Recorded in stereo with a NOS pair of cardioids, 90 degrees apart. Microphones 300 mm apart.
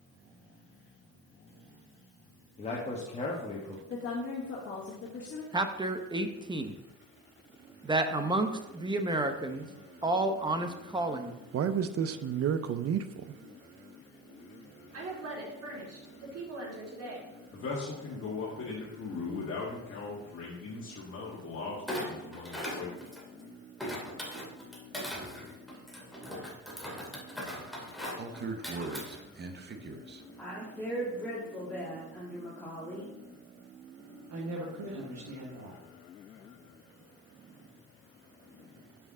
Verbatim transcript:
That goes carefully. The thundering footfalls of the pursuit. Chapter eighteen. That amongst the Americans, all honest calling. Why was this miracle needful? I have let it furnished. The people enter today. A vessel can go up and into Peru without encountering insurmountable obstacles along the way. Altered words and figures. I fared dreadful bad under Macaulay. I never could understand that.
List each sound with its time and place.
2.6 s a man speaking: 20° left, 1.3 m
3.9 s a woman speaking: 55° left, 1.5 m
5.5 s a man speaking: 15° right, 0.7 m
11.5 s a man speaking: 55° right, 0.6 m
14.9 s a woman speaking: 55° right, 2.5 m
17.5 s a man speaking: 45° left, 1.6 m
21.9 s a clunk: straight ahead, 2.5 m
28.2 s a man speaking: 35° right, 0.8 m
30.4 s a woman speaking: 5° left, 1.7 m
34.3 s a woman speaking: 70° right, 1.7 m